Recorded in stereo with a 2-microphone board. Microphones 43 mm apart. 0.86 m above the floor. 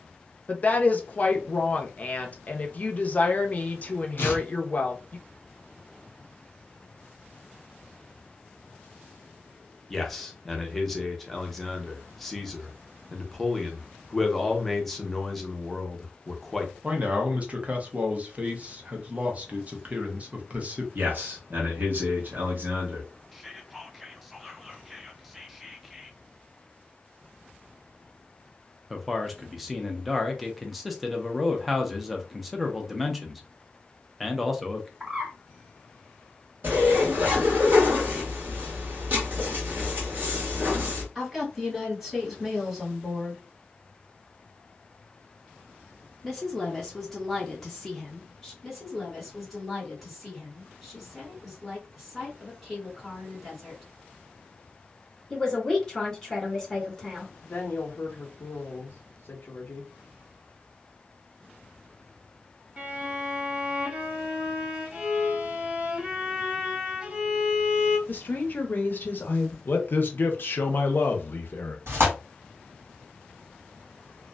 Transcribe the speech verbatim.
But that is quite wrong, aunt, and if you desire me to inherit your wealth... You... Yes, and at his age, Alexander, Caesar, and Napoleon, who have all made some noise in the world, were quite... By now, Mister Caswell's face had lost its appearance of pacific. Yes, and at his age, Alexander... So far as could be seen in the dark, it consisted of a row of houses of considerable dimensions, and also of... I've got the United States mails on board. Missus Levis was delighted to see him. Missus Levis was delighted to see him. She said it was like the sight of a cable car in the desert. It was a week trying to tread on this fatal town. Then you'll hurt her feelings, said Georgie. The stranger raised his eye. Let this gift show my love, Leif Erikson.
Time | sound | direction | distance
0.5 | a woman speaking | 40° left (ahead or behind) | 0.6 m
4.2 | tearing paper | 55° left (ahead or behind) | 0.9 m
9.9 | a man speaking | 5° left (ahead or behind) | 0.6 m
16.8 | a man speaking | 35° right (ahead or behind) | 0.6 m
20.9 | a man speaking | 45° right (ahead or behind) | 1.1 m
23.3 | whispering | 5° right (ahead or behind) | 0.5 m
28.9 | a man speaking | centre (ahead or behind) | 0.5 m
35.0 | a bird | 20° right (ahead or behind) | 1.4 m
36.6 | a zipper | 45° right (ahead or behind) | 1.2 m
41.1 | a woman speaking | 10° right (ahead or behind) | 1.6 m
46.2 | a woman speaking | 5° left (ahead or behind) | 0.6 m
48.6 | a woman speaking | 5° right (ahead or behind) | 1.6 m
55.3 | a man speaking | 10° left (ahead or behind) | 1.2 m
57.4 | a woman speaking | 55° left (ahead or behind) | 0.8 m
62.8 | a violin | 25° right (ahead or behind) | 0.6 m
68.1 | a woman speaking | 50° left (ahead or behind) | 0.6 m
69.7 | a man speaking | 55° left (ahead or behind) | 0.6 m
71.9 | tearing paper | 65° right (ahead or behind) | 1.6 m